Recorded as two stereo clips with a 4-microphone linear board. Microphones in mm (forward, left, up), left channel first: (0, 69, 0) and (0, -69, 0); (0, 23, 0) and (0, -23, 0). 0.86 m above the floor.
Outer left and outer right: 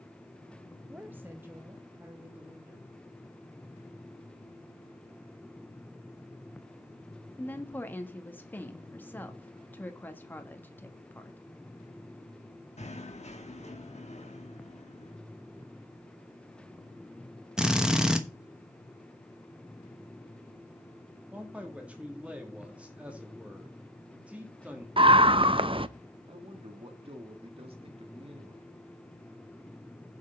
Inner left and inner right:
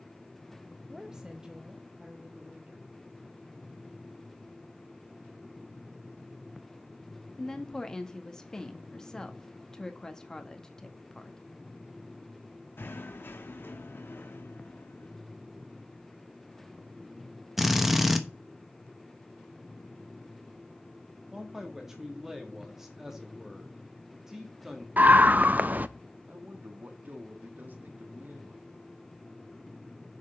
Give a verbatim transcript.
Where is it, Joel? Are you And then poor Auntie was fain, herself, to request Harlot to take the part. All by which we lay was, as it were, deep done. I wonder what Joel will be doing.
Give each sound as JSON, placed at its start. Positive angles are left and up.
{"t": 0.9, "sound": "a woman speaking", "side_deg": -10, "distance_m": 0.7}
{"t": 7.4, "sound": "a woman speaking", "side_deg": 15, "distance_m": 1.5}
{"t": 12.8, "sound": "knocking", "side_deg": 55, "distance_m": 1.3}
{"t": 17.6, "sound": "a drill", "side_deg": -5, "distance_m": 1.0}
{"t": 21.3, "sound": "a man speaking", "side_deg": -10, "distance_m": 1.7}
{"t": 25.0, "sound": "a scream", "side_deg": -40, "distance_m": 0.6}
{"t": 26.3, "sound": "a man speaking", "side_deg": -40, "distance_m": 1.6}